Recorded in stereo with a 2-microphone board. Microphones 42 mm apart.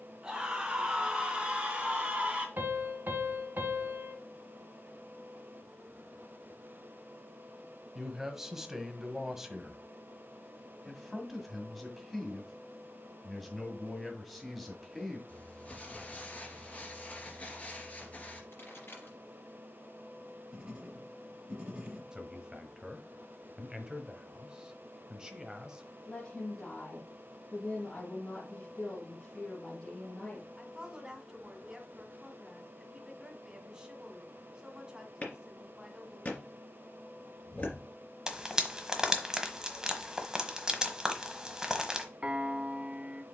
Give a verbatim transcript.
You have sustained a loss here. In front of him was a cave. And as no boy ever sees a cave, so he thanked her and entered the house, and she asked, "Let him die, for then I will not be filled with fear by day and night." I followed afterward the Emperor Conrad, and he begirt me of his chivalry, so much I pleased him with my noble leader.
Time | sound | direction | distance
0.2 | a scream | 20° right (ahead or behind) | 3.5 m
2.6 | a piano | 50° right (ahead or behind) | 1.6 m
8.0 | a man speaking | 5° right (ahead or behind) | 1.2 m
10.8 | a man speaking | 5° left (ahead or behind) | 2 m
15.3 | crumpling | 35° left (ahead or behind) | 2 m
18.5 | a pop | 60° left (ahead or behind) | 4 m
20.5 | writing | 30° right (ahead or behind) | 3 m
22.1 | a man speaking | 15° right (ahead or behind) | 1.0 m
26.1 | a woman speaking | 45° left (ahead or behind) | 3 m
30.6 | a woman speaking | 15° right (ahead or behind) | 1.8 m
35.2 | a clap | 40° left (ahead or behind) | 3 m
38.3 | frying | 15° right (ahead or behind) | 1.2 m
42.2 | a piano | 30° right (ahead or behind) | 0.6 m